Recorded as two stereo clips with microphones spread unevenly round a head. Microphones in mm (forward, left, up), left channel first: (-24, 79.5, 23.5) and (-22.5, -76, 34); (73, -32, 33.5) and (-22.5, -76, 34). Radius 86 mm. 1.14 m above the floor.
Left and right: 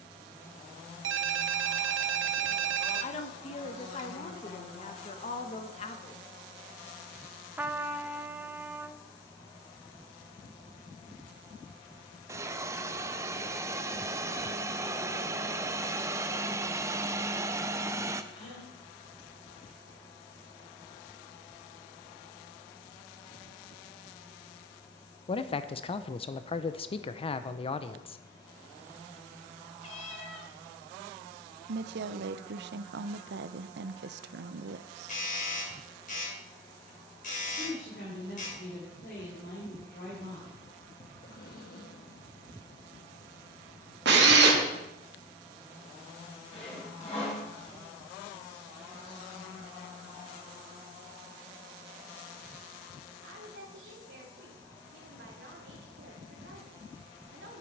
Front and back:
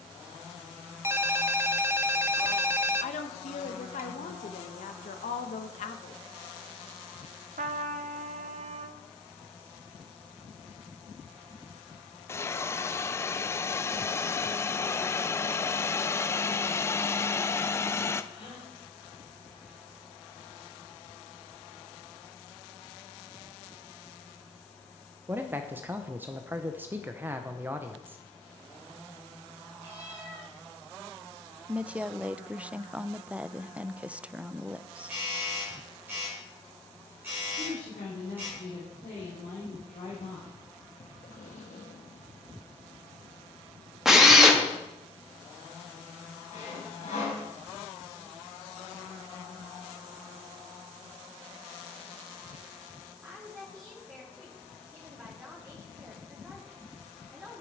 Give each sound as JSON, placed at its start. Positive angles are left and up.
{"t": 1.0, "sound": "a ringtone", "azimuth_deg": -85, "distance_m": 0.7}
{"t": 3.0, "sound": "a woman speaking", "azimuth_deg": 40, "distance_m": 1.0}
{"t": 7.6, "sound": "a trumpet", "azimuth_deg": -165, "distance_m": 0.6}
{"t": 12.3, "sound": "a hiss", "azimuth_deg": -25, "distance_m": 0.7}
{"t": 18.3, "sound": "a gasp", "azimuth_deg": 70, "distance_m": 6.0}
{"t": 25.3, "sound": "a man speaking", "azimuth_deg": 135, "distance_m": 0.6}
{"t": 29.8, "sound": "a cat meowing", "azimuth_deg": 135, "distance_m": 1.3}
{"t": 31.7, "sound": "a woman speaking", "azimuth_deg": -75, "distance_m": 0.5}
{"t": 35.1, "sound": "a doorbell", "azimuth_deg": 125, "distance_m": 5.5}
{"t": 37.6, "sound": "a woman speaking", "azimuth_deg": 50, "distance_m": 3.0}
{"t": 41.0, "sound": "breathing", "azimuth_deg": 50, "distance_m": 1.0}
{"t": 44.0, "sound": "a drill", "azimuth_deg": -70, "distance_m": 2.5}
{"t": 46.5, "sound": "sawing", "azimuth_deg": 30, "distance_m": 4.5}
{"t": 53.2, "sound": "a woman speaking", "azimuth_deg": -75, "distance_m": 2.5}